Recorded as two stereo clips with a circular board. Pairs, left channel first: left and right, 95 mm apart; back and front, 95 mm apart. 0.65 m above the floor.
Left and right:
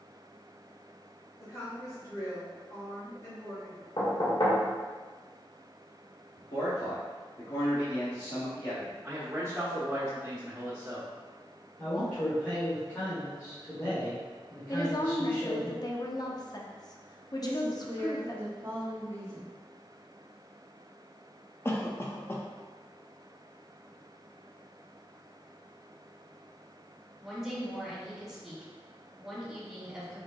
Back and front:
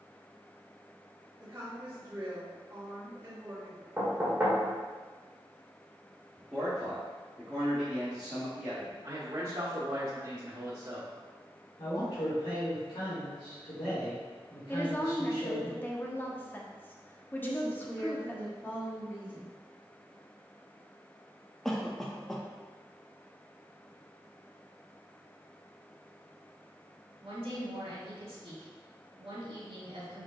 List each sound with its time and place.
1.4 s a woman speaking: 55° left, 1.5 m
4.0 s knocking: 65° left, 1.5 m
6.4 s a man speaking: 80° left, 1.6 m
9.0 s a man speaking: 30° right, 1.1 m
11.8 s a man speaking: 155° left, 1.7 m
14.7 s a woman speaking: 120° left, 0.7 m
17.4 s a woman speaking: 125° right, 1.3 m
21.6 s a cough: 100° left, 0.8 m
27.2 s a woman speaking: straight ahead, 1.9 m